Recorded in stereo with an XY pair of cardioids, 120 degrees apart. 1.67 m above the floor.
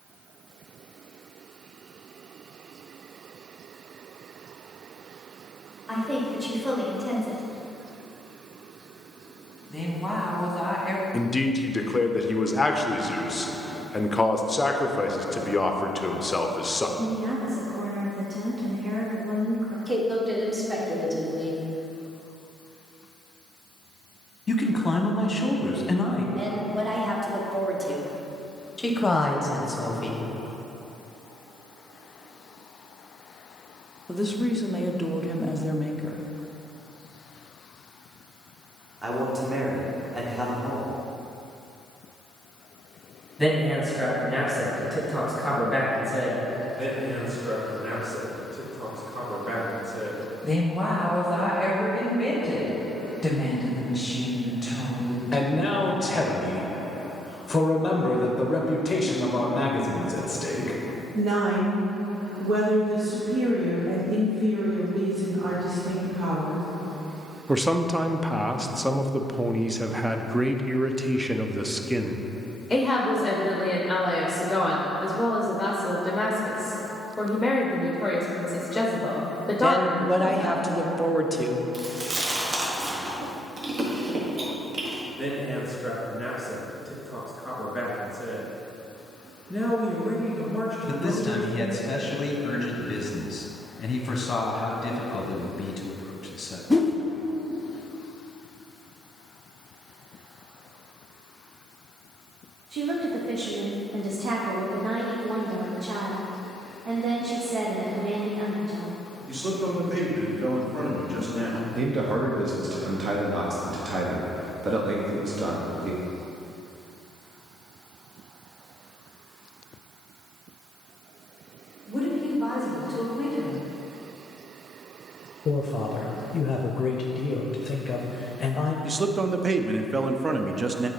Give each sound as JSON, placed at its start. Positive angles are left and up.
{"t": 5.9, "sound": "a woman speaking", "azimuth_deg": -10, "distance_m": 1.9}
{"t": 9.7, "sound": "a woman speaking", "azimuth_deg": 5, "distance_m": 1.6}
{"t": 11.1, "sound": "a man speaking", "azimuth_deg": 15, "distance_m": 0.7}
{"t": 17.0, "sound": "a woman speaking", "azimuth_deg": -40, "distance_m": 1.0}
{"t": 19.9, "sound": "a woman speaking", "azimuth_deg": -20, "distance_m": 1.6}
{"t": 24.5, "sound": "a man speaking", "azimuth_deg": 20, "distance_m": 1.1}
{"t": 26.4, "sound": "a woman speaking", "azimuth_deg": -20, "distance_m": 1.2}
{"t": 28.8, "sound": "a man speaking", "azimuth_deg": 20, "distance_m": 0.9}
{"t": 34.1, "sound": "a woman speaking", "azimuth_deg": 5, "distance_m": 0.6}
{"t": 39.0, "sound": "a man speaking", "azimuth_deg": -20, "distance_m": 1.5}
{"t": 43.4, "sound": "a man speaking", "azimuth_deg": 0, "distance_m": 2.0}
{"t": 46.8, "sound": "a man speaking", "azimuth_deg": -50, "distance_m": 2.0}
{"t": 50.4, "sound": "a woman speaking", "azimuth_deg": 5, "distance_m": 1.3}
{"t": 55.3, "sound": "a man speaking", "azimuth_deg": 15, "distance_m": 0.9}
{"t": 61.1, "sound": "a woman speaking", "azimuth_deg": -50, "distance_m": 1.1}
{"t": 67.5, "sound": "a man speaking", "azimuth_deg": -10, "distance_m": 0.5}
{"t": 72.7, "sound": "a woman speaking", "azimuth_deg": 5, "distance_m": 1.0}
{"t": 79.6, "sound": "a woman speaking", "azimuth_deg": -5, "distance_m": 0.7}
{"t": 81.7, "sound": "chewing", "azimuth_deg": -45, "distance_m": 1.4}
{"t": 85.2, "sound": "a man speaking", "azimuth_deg": 0, "distance_m": 2.5}
{"t": 90.9, "sound": "a man speaking", "azimuth_deg": 30, "distance_m": 0.9}
{"t": 96.7, "sound": "a whoosh", "azimuth_deg": 0, "distance_m": 0.7}
{"t": 102.7, "sound": "a woman speaking", "azimuth_deg": -60, "distance_m": 0.9}
{"t": 109.3, "sound": "a man speaking", "azimuth_deg": -40, "distance_m": 1.9}
{"t": 111.8, "sound": "a man speaking", "azimuth_deg": -40, "distance_m": 0.8}
{"t": 121.9, "sound": "a woman speaking", "azimuth_deg": -15, "distance_m": 2.0}
{"t": 125.5, "sound": "a man speaking", "azimuth_deg": 40, "distance_m": 0.6}
{"t": 128.8, "sound": "a man speaking", "azimuth_deg": -30, "distance_m": 0.5}